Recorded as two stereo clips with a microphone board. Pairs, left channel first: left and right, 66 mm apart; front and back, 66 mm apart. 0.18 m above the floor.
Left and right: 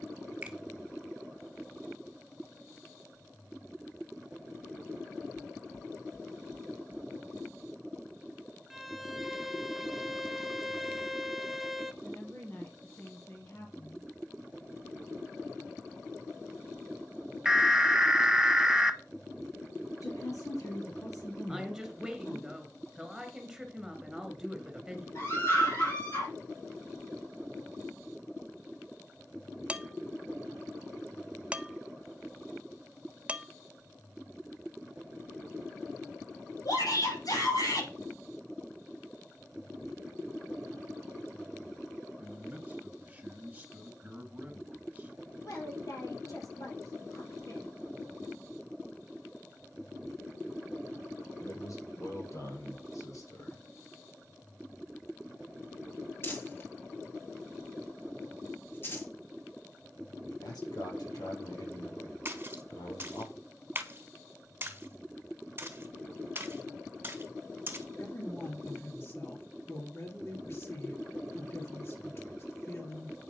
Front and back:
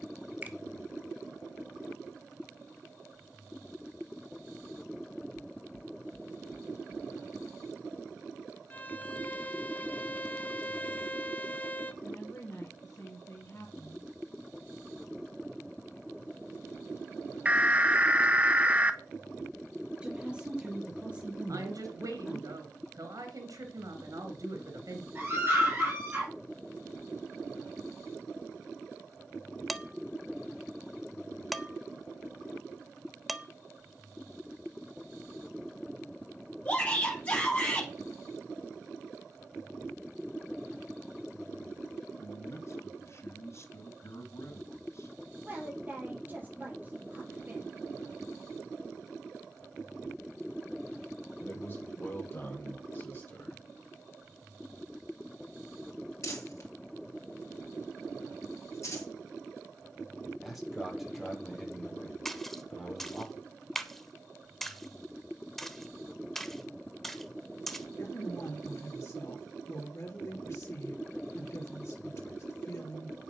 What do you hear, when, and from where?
0.4 s a finger snap: 140° right, 1.3 m
5.3 s footsteps: 125° left, 0.6 m; by 7.1 s 110° left, 1.7 m
8.7 s a violin: 10° right, 0.8 m
12.0 s a woman speaking: 55° left, 3 m
17.4 s an alarm: 150° right, 0.8 m
20.0 s a woman speaking: 110° left, 3 m
21.5 s a woman speaking: 175° right, 3 m
25.1 s a scream: 120° left, 5.5 m
29.7 s dishes clattering: 85° right, 0.7 m
36.6 s a shout: 70° left, 5 m
42.2 s a man speaking: 25° right, 2.5 m
45.4 s a woman speaking: 120° left, 4.5 m
51.4 s a man speaking: 55° left, 4.5 m
56.2 s crumpling: 35° left, 3 m
60.4 s a man speaking: 90° left, 4.5 m
62.2 s a splash: 80° right, 1.4 m
68.0 s a man speaking: 45° left, 3.5 m